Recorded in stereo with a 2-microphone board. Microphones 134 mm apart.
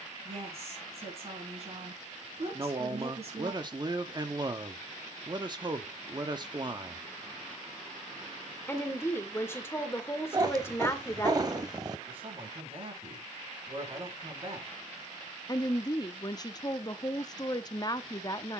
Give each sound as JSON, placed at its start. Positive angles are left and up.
{"t": 0.2, "sound": "a woman speaking", "side_deg": -50, "distance_m": 5.0}
{"t": 2.5, "sound": "a man speaking", "side_deg": -35, "distance_m": 1.0}
{"t": 8.7, "sound": "a woman speaking", "side_deg": 20, "distance_m": 1.8}
{"t": 10.3, "sound": "a cat meowing", "side_deg": -30, "distance_m": 0.9}
{"t": 12.1, "sound": "a man speaking", "side_deg": -45, "distance_m": 5.0}
{"t": 15.5, "sound": "a woman speaking", "side_deg": 30, "distance_m": 0.6}